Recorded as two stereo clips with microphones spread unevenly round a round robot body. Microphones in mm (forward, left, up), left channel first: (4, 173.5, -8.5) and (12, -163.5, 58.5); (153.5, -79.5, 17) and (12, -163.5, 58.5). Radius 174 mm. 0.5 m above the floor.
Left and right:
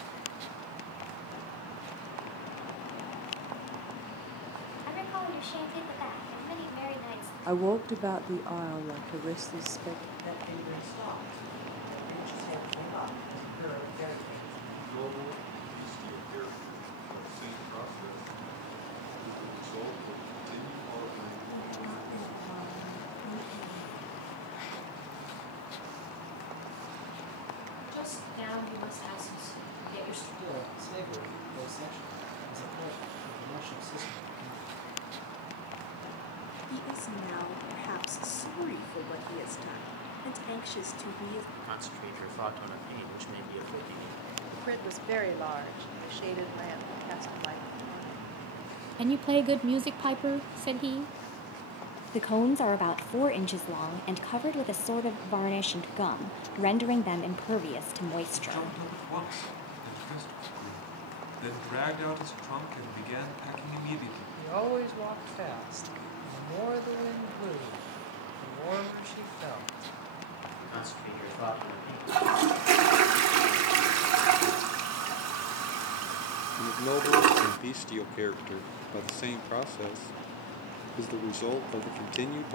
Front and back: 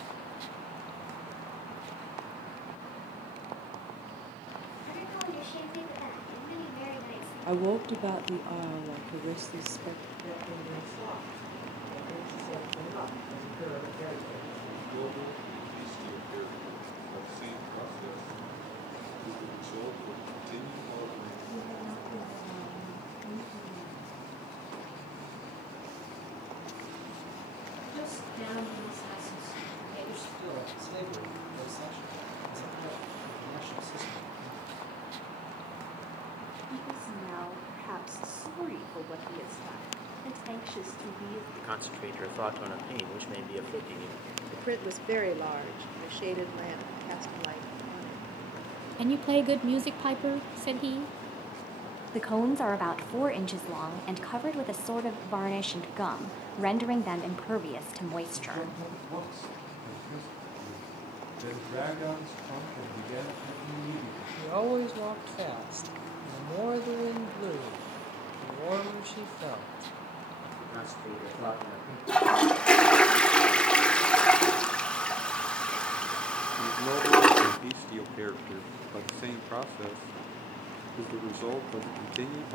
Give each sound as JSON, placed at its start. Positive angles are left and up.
{"t": 4.9, "sound": "a woman speaking", "azimuth_deg": 70, "distance_m": 4.0}
{"t": 7.5, "sound": "a woman speaking", "azimuth_deg": 175, "distance_m": 0.9}
{"t": 10.2, "sound": "a woman speaking", "azimuth_deg": 120, "distance_m": 9.5}
{"t": 14.6, "sound": "a man speaking", "azimuth_deg": -135, "distance_m": 6.5}
{"t": 21.5, "sound": "a woman speaking", "azimuth_deg": 125, "distance_m": 6.0}
{"t": 27.9, "sound": "a woman speaking", "azimuth_deg": 90, "distance_m": 7.0}
{"t": 30.4, "sound": "a man speaking", "azimuth_deg": -155, "distance_m": 5.5}
{"t": 36.7, "sound": "a woman speaking", "azimuth_deg": 115, "distance_m": 1.6}
{"t": 41.5, "sound": "a man speaking", "azimuth_deg": -60, "distance_m": 2.5}
{"t": 44.5, "sound": "a woman speaking", "azimuth_deg": -105, "distance_m": 1.3}
{"t": 49.0, "sound": "a woman speaking", "azimuth_deg": -170, "distance_m": 0.7}
{"t": 52.1, "sound": "a woman speaking", "azimuth_deg": 85, "distance_m": 0.8}
{"t": 58.4, "sound": "a man speaking", "azimuth_deg": 135, "distance_m": 3.0}
{"t": 64.4, "sound": "a woman speaking", "azimuth_deg": -90, "distance_m": 2.5}
{"t": 70.6, "sound": "a man speaking", "azimuth_deg": 130, "distance_m": 7.5}
{"t": 72.1, "sound": "a toilet flushing", "azimuth_deg": -45, "distance_m": 1.2}
{"t": 76.6, "sound": "a man speaking", "azimuth_deg": 120, "distance_m": 0.9}